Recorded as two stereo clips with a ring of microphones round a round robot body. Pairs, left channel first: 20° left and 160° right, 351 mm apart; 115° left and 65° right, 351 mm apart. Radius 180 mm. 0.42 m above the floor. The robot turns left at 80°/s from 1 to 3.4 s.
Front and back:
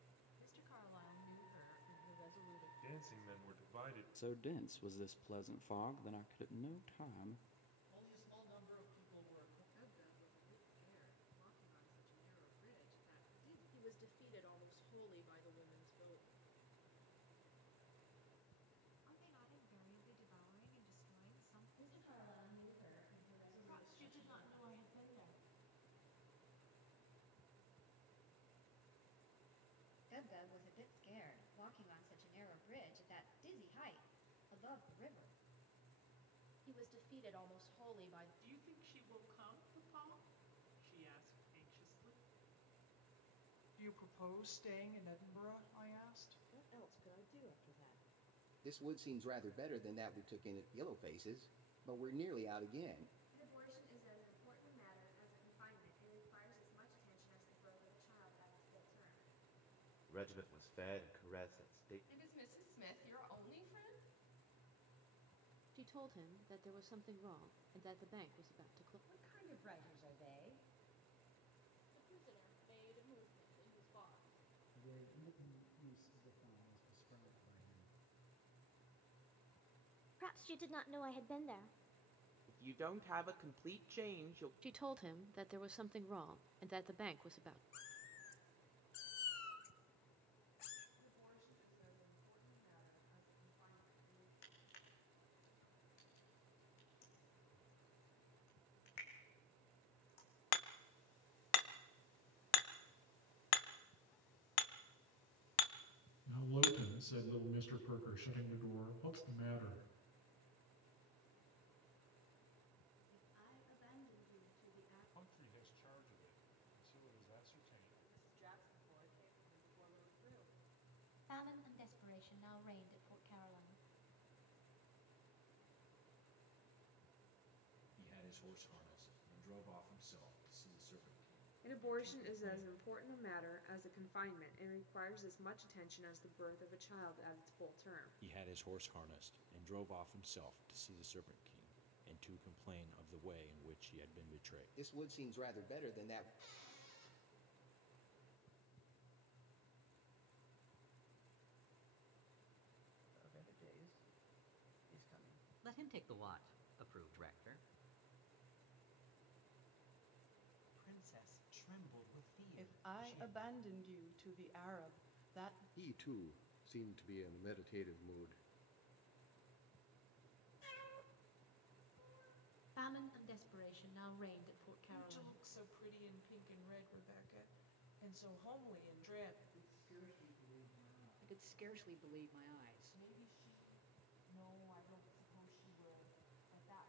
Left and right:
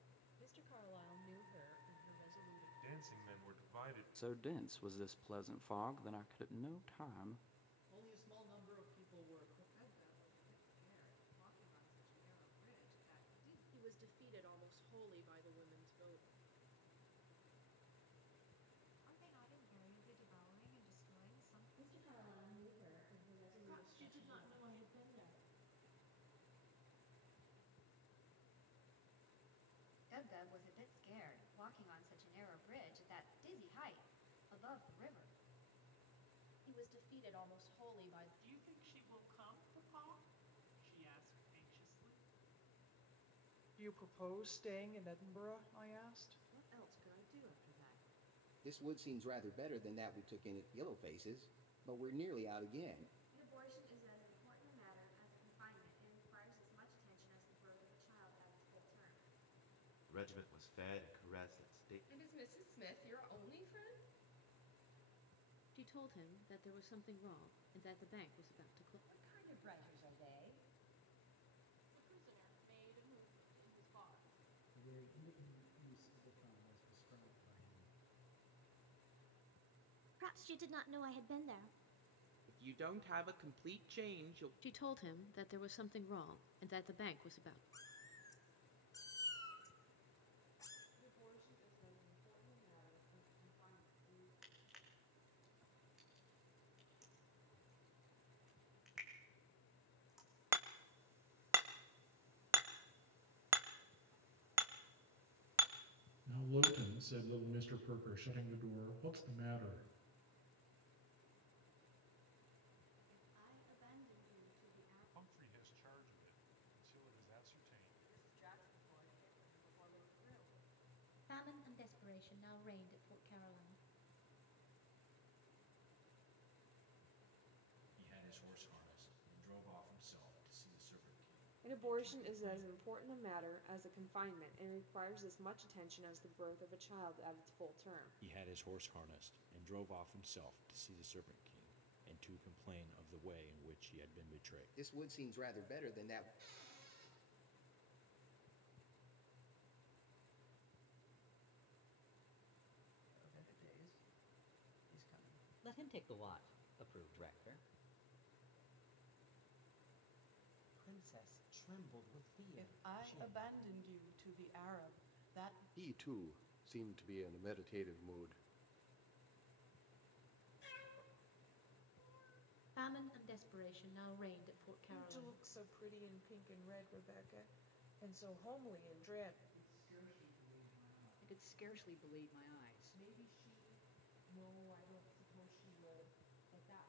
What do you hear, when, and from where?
0.4 s a woman speaking: 45° left, 2 m; by 2.7 s 95° right, 2 m
2.8 s a man speaking: 40° right, 3 m; by 4.0 s 90° right, 3 m
4.2 s a man speaking: 30° left, 0.7 m
7.9 s a man speaking: 20° left, 7 m
9.7 s a woman speaking: 75° left, 6 m
13.7 s a woman speaking: 25° right, 1.5 m
19.1 s a woman speaking: 70° left, 4.5 m
21.8 s a woman speaking: 10° left, 9 m
23.7 s a woman speaking: 10° right, 5 m
30.1 s a woman speaking: 90° left, 2.5 m
36.7 s a woman speaking: 110° left, 3 m
38.4 s a woman speaking: 95° right, 3.5 m
43.8 s a woman speaking: 25° left, 1.7 m
46.5 s a woman speaking: 40° right, 1.7 m
48.6 s a man speaking: 110° right, 1.1 m
53.3 s a woman speaking: 20° right, 6.5 m
60.1 s a man speaking: 105° left, 1.4 m
62.1 s a woman speaking: 55° left, 3 m
65.8 s a woman speaking: 135° left, 0.9 m
69.1 s a woman speaking: 65° right, 3 m
71.9 s a woman speaking: 50° right, 2 m
74.8 s a man speaking: 90° left, 5.5 m
80.2 s a woman speaking: 60° right, 0.9 m
82.5 s a woman speaking: 80° right, 1.0 m
84.6 s a woman speaking: 120° left, 0.8 m
87.7 s a cat meowing: 30° left, 1.3 m
91.0 s a woman speaking: 40° left, 9.5 m
94.4 s crushing: 20° left, 5 m
100.5 s hammering: 15° left, 1.2 m
106.3 s a man speaking: 5° right, 6 m
113.1 s a woman speaking: 30° right, 6.5 m
115.2 s a man speaking: 55° right, 2.5 m
118.0 s a woman speaking: 130° left, 4.5 m
121.3 s a woman speaking: 55° left, 2.5 m
128.0 s a man speaking: 55° right, 7 m
131.6 s a woman speaking: 10° right, 1.3 m
138.2 s a man speaking: 110° right, 0.8 m
144.8 s a man speaking: 75° left, 1.5 m
146.4 s a cupboard door: 5° right, 7.5 m
153.1 s a man speaking: 105° left, 3 m
155.6 s a man speaking: straight behind, 1.2 m
160.7 s a woman speaking: 35° left, 1.9 m
162.6 s a woman speaking: 70° right, 2 m
165.8 s a man speaking: 25° left, 1.0 m
170.6 s a cat meowing: 55° left, 3.5 m
172.8 s a woman speaking: 65° left, 2 m
174.9 s a woman speaking: 30° left, 2.5 m
179.4 s a man speaking: 40° right, 8.5 m
181.2 s a man speaking: 155° left, 1.7 m
182.9 s a woman speaking: 50° left, 3.5 m